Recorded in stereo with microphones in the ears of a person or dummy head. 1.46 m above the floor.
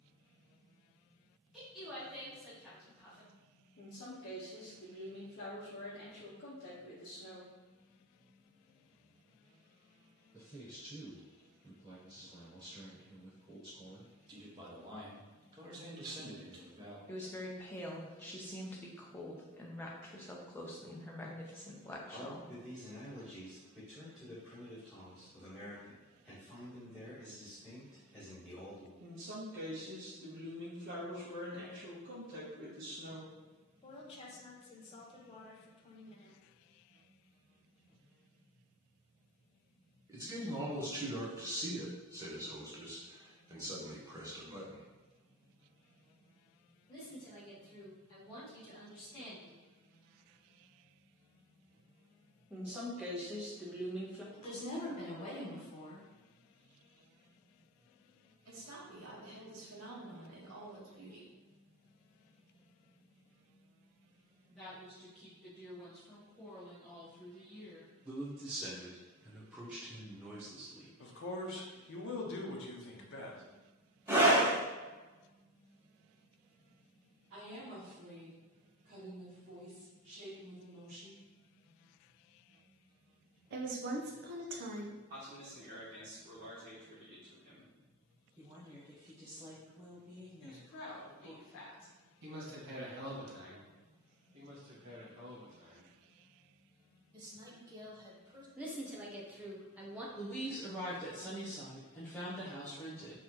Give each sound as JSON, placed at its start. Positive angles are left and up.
{"t": 1.5, "sound": "a woman speaking", "side_deg": -5, "distance_m": 1.6}
{"t": 3.8, "sound": "a woman speaking", "side_deg": 70, "distance_m": 0.9}
{"t": 10.3, "sound": "a man speaking", "side_deg": -25, "distance_m": 1.8}
{"t": 14.3, "sound": "a man speaking", "side_deg": -20, "distance_m": 1.2}
{"t": 17.1, "sound": "a woman speaking", "side_deg": 10, "distance_m": 0.6}
{"t": 22.1, "sound": "a man speaking", "side_deg": -5, "distance_m": 1.7}
{"t": 29.0, "sound": "a woman speaking", "side_deg": -55, "distance_m": 0.9}
{"t": 33.8, "sound": "a woman speaking", "side_deg": 35, "distance_m": 0.8}
{"t": 40.1, "sound": "a man speaking", "side_deg": -20, "distance_m": 0.9}
{"t": 46.9, "sound": "a woman speaking", "side_deg": 20, "distance_m": 1.0}
{"t": 52.5, "sound": "a woman speaking", "side_deg": -5, "distance_m": 0.8}
{"t": 54.3, "sound": "a woman speaking", "side_deg": 40, "distance_m": 1.0}
{"t": 58.5, "sound": "a woman speaking", "side_deg": -80, "distance_m": 1.2}
{"t": 64.5, "sound": "a woman speaking", "side_deg": 0, "distance_m": 1.1}
{"t": 68.0, "sound": "a man speaking", "side_deg": -10, "distance_m": 0.6}
{"t": 71.0, "sound": "a man speaking", "side_deg": 70, "distance_m": 0.8}
{"t": 74.1, "sound": "a scream", "side_deg": -10, "distance_m": 0.9}
{"t": 77.3, "sound": "a woman speaking", "side_deg": -50, "distance_m": 1.8}
{"t": 83.5, "sound": "a woman speaking", "side_deg": -50, "distance_m": 0.6}
{"t": 85.1, "sound": "a man speaking", "side_deg": -60, "distance_m": 1.6}
{"t": 88.4, "sound": "a woman speaking", "side_deg": -15, "distance_m": 0.7}
{"t": 90.4, "sound": "a woman speaking", "side_deg": 65, "distance_m": 0.9}
{"t": 92.2, "sound": "a man speaking", "side_deg": -55, "distance_m": 1.4}
{"t": 94.3, "sound": "a man speaking", "side_deg": -40, "distance_m": 1.4}
{"t": 97.1, "sound": "a woman speaking", "side_deg": -20, "distance_m": 0.9}
{"t": 98.6, "sound": "a woman speaking", "side_deg": -5, "distance_m": 0.5}
{"t": 100.2, "sound": "a woman speaking", "side_deg": 10, "distance_m": 0.7}